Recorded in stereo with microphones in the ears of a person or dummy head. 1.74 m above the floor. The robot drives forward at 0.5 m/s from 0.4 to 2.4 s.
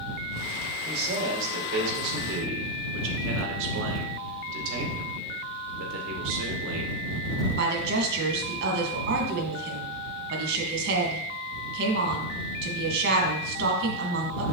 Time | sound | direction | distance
0.8 | a man speaking | 60° right (ahead or behind) | 2 m
7.6 | a woman speaking | 65° right (ahead or behind) | 1.8 m